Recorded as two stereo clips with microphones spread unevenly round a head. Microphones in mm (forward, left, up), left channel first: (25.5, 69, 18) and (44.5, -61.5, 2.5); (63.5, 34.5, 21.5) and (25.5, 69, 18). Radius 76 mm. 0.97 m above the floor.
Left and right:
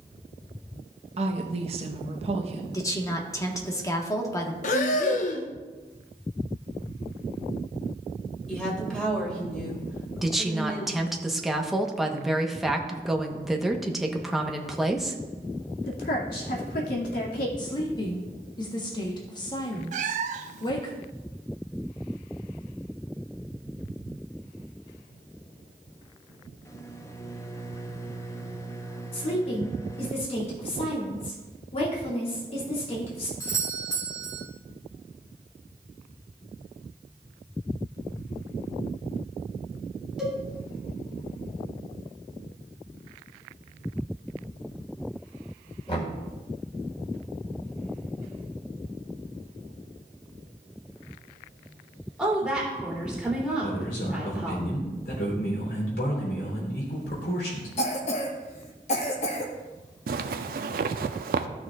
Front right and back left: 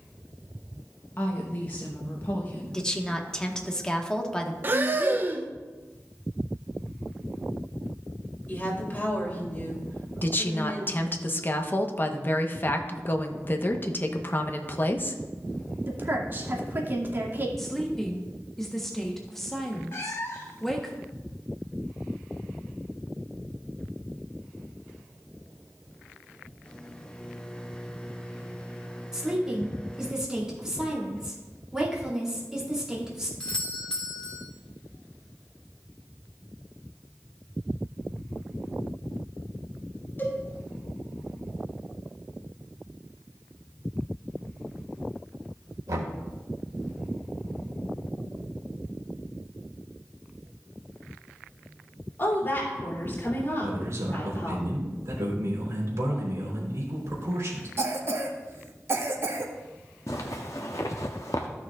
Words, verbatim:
I, at least, am a Republican. Did she not tempt the scaffold by the... He had the power, he knew. Did she not tempt the scaffold by the very fact of going thither to take a prominent place? The perch have quickened their pace. Sleeping is the state of silence. Wake her. Sleeping is the state of silence. Wakefulness is the state of... Oh, that quarter's coming up. Quarters are of opinion that oatmeal and barley meal in equal proportions.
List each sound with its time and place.
1.2 s a woman speaking: 100° right, 1.1 m
2.7 s a woman speaking: 35° left, 1.6 m
4.6 s breathing: 110° left, 0.8 m
8.5 s a woman speaking: 15° left, 3.5 m
10.2 s a woman speaking: 5° left, 1.2 m
15.9 s a woman speaking: 95° left, 2.5 m
17.6 s a woman speaking: 40° left, 1.3 m
19.9 s a cat meowing: 75° right, 0.5 m
26.6 s a microwave: 30° left, 1.0 m
29.1 s a woman speaking: 60° left, 3 m
33.4 s a doorbell: 35° left, 3.5 m
40.2 s a cowbell: 5° left, 4 m
45.9 s knocking: 155° left, 2 m
52.2 s a woman speaking: straight ahead, 3 m
53.6 s a man speaking: 120° left, 3.5 m
57.8 s a cough: 140° left, 1.4 m
60.1 s a zipper: 85° right, 0.6 m